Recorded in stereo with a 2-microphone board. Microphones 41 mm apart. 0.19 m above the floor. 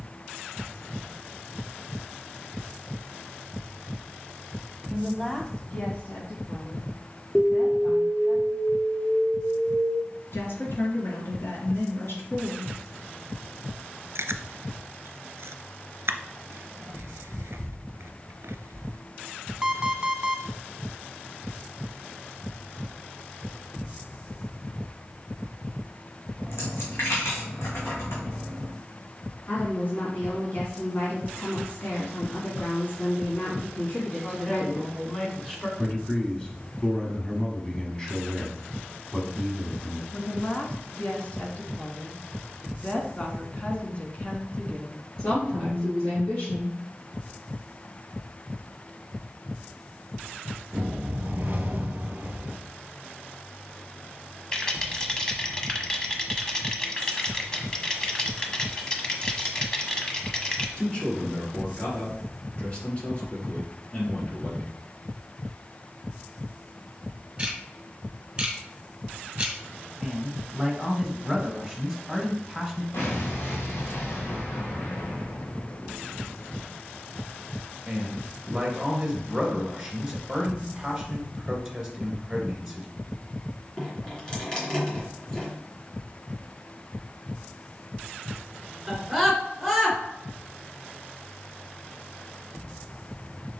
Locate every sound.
4.9 s a woman speaking: 20° right (ahead or behind), 1.0 m; by 8.3 s 70° left (ahead or behind), 4 m
7.3 s an alarm: 20° left (ahead or behind), 0.8 m
10.3 s a woman speaking: 60° left (ahead or behind), 3 m
14.2 s chewing: 80° right, 0.6 m
19.6 s an alarm clock: 20° right (ahead or behind), 0.9 m
26.4 s a dropped coin: 65° left (ahead or behind), 3 m
29.5 s a woman speaking: 45° left (ahead or behind), 1.7 m
34.2 s a man speaking: 20° left (ahead or behind), 1.8 m
35.8 s a man speaking: 15° left (ahead or behind), 1.8 m
40.1 s a woman speaking: 30° left (ahead or behind), 1.8 m
45.2 s a woman speaking: 40° left (ahead or behind), 3.5 m
50.7 s a whoosh: 40° right (ahead or behind), 1.3 m
54.5 s a rattle: 15° left (ahead or behind), 1.1 m
60.8 s a man speaking: 30° left (ahead or behind), 4 m
67.4 s ticking: 20° right (ahead or behind), 1.9 m
70.0 s a man speaking: 5° left (ahead or behind), 1.5 m
72.9 s an explosion: 70° left (ahead or behind), 2.5 m
77.9 s a man speaking: 10° right (ahead or behind), 2.5 m
83.8 s dripping: 15° left (ahead or behind), 3 m
88.9 s a scream: centre (ahead or behind), 3 m